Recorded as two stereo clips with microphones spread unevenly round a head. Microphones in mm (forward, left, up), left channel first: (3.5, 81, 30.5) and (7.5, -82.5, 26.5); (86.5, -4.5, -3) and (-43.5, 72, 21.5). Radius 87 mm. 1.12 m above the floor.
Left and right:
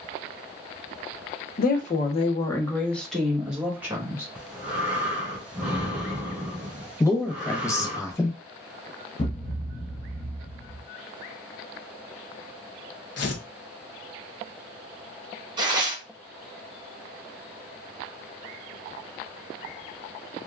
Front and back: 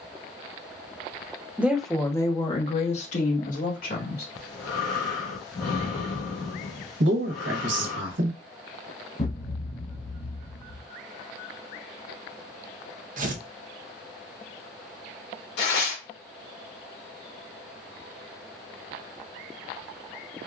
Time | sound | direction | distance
1.6 | a woman speaking | 65° left | 1.1 m
4.3 | breathing | 5° right | 2 m
7.0 | a man speaking | 165° left | 1.1 m
9.2 | a thud | 15° left | 3 m
13.2 | tearing paper | 115° left | 0.8 m
15.6 | tearing paper | 25° right | 1.2 m